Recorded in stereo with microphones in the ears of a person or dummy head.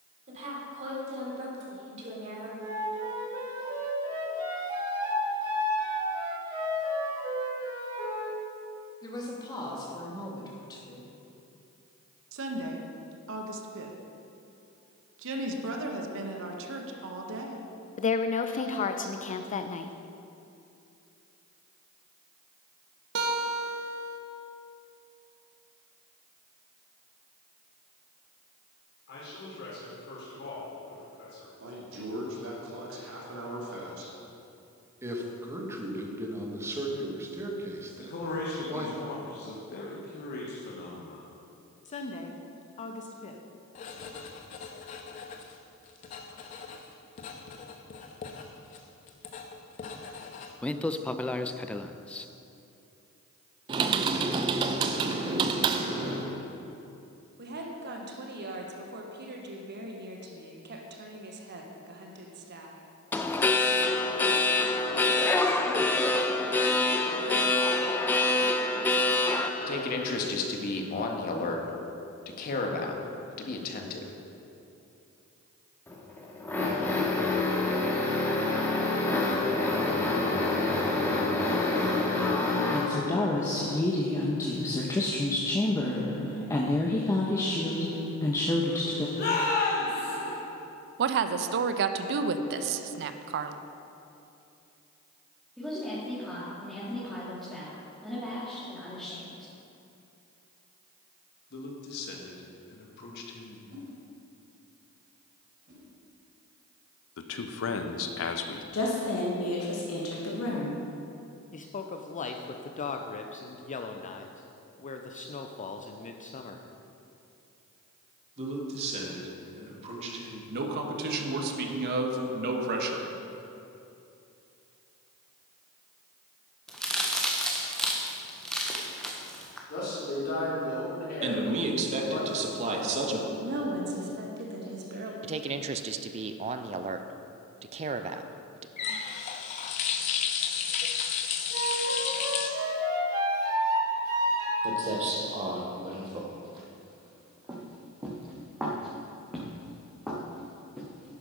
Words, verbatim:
The path coiled down abruptly into a narrow road. There was a pause for a moment or two. Sunday, August fifth. Jenny's brother has been in our church all day. There were no faint hearts in the camp that night. I shall address him first of all, Professor. By George, that clock's half an hour fast. If Gertrude had been on the circular staircase, the coloration of white marble is a very curious phenomenon. Sunday, August fifth. Cuentos populares catalans. We hadn't gone twenty yards before Peter drew very near to me and kept turning his head like a hunted stag. Take an interest is to be on the alert, to care about, to be attentive. Doris needy unto Sir Tristram's chamber, and there he found his shield and showed it to the lads. What has the story got to do with this? Snapped Carl. He was Anthony Pye, and Anthony Pye looked back, unabashed and unashamed. Lilith descended and approached him. The two friends, as we... Just then Beatrice entered the room. He spoke of life with the dog ribs and Yellowknives, where the snow falls in midsummer. Lilith descended and approached him. No competition worth speaking of, no pressure. Thus they died in the open air. And when we expected to supply such a... No one suspected that his barrel... To take an interest is to be on the alert, to care about. Footsteps on wooden floor.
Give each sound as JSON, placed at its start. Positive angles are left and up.
{"t": 0.3, "sound": "a woman speaking", "side_deg": -40, "distance_m": 3.5}
{"t": 2.6, "sound": "a flute", "side_deg": -20, "distance_m": 4.0}
{"t": 9.0, "sound": "a woman speaking", "side_deg": 25, "distance_m": 2.5}
{"t": 12.3, "sound": "a woman speaking", "side_deg": -75, "distance_m": 1.6}
{"t": 18.0, "sound": "a woman speaking", "side_deg": 40, "distance_m": 0.7}
{"t": 23.1, "sound": "a guitar", "side_deg": -60, "distance_m": 1.2}
{"t": 29.1, "sound": "a man speaking", "side_deg": 60, "distance_m": 4.5}
{"t": 31.6, "sound": "a man speaking", "side_deg": -75, "distance_m": 3.0}
{"t": 35.0, "sound": "a man speaking", "side_deg": -10, "distance_m": 1.9}
{"t": 38.0, "sound": "a man speaking", "side_deg": 50, "distance_m": 1.3}
{"t": 41.9, "sound": "a woman speaking", "side_deg": 35, "distance_m": 1.1}
{"t": 43.8, "sound": "writing", "side_deg": 50, "distance_m": 0.9}
{"t": 50.6, "sound": "a man speaking", "side_deg": 10, "distance_m": 0.6}
{"t": 53.7, "sound": "typing on a keyboard", "side_deg": -25, "distance_m": 0.6}
{"t": 57.4, "sound": "a woman speaking", "side_deg": -50, "distance_m": 1.6}
{"t": 63.1, "sound": "an alarm", "side_deg": 15, "distance_m": 0.6}
{"t": 69.6, "sound": "a man speaking", "side_deg": 55, "distance_m": 1.7}
{"t": 75.9, "sound": "a drill", "side_deg": 15, "distance_m": 2.0}
{"t": 82.7, "sound": "a woman speaking", "side_deg": 20, "distance_m": 1.2}
{"t": 89.2, "sound": "a shout", "side_deg": 50, "distance_m": 3.0}
{"t": 91.0, "sound": "a woman speaking", "side_deg": -60, "distance_m": 0.7}
{"t": 95.6, "sound": "a woman speaking", "side_deg": 5, "distance_m": 2.5}
{"t": 101.5, "sound": "a man speaking", "side_deg": 60, "distance_m": 2.0}
{"t": 103.7, "sound": "a whoosh", "side_deg": -55, "distance_m": 4.0}
{"t": 107.2, "sound": "a man speaking", "side_deg": 75, "distance_m": 1.0}
{"t": 108.7, "sound": "a woman speaking", "side_deg": 80, "distance_m": 1.7}
{"t": 111.5, "sound": "a man speaking", "side_deg": 35, "distance_m": 0.8}
{"t": 118.4, "sound": "a man speaking", "side_deg": -35, "distance_m": 3.0}
{"t": 120.5, "sound": "a man speaking", "side_deg": -55, "distance_m": 1.6}
{"t": 126.7, "sound": "a crack", "side_deg": 0, "distance_m": 1.4}
{"t": 129.7, "sound": "a man speaking", "side_deg": 50, "distance_m": 4.0}
{"t": 131.2, "sound": "a man speaking", "side_deg": -40, "distance_m": 2.0}
{"t": 133.4, "sound": "a woman speaking", "side_deg": -50, "distance_m": 2.0}
{"t": 135.2, "sound": "a man speaking", "side_deg": -35, "distance_m": 0.5}
{"t": 138.8, "sound": "a running tap", "side_deg": 40, "distance_m": 0.9}
{"t": 141.5, "sound": "a flute", "side_deg": -45, "distance_m": 4.5}
{"t": 144.6, "sound": "footsteps", "side_deg": -40, "distance_m": 1.9}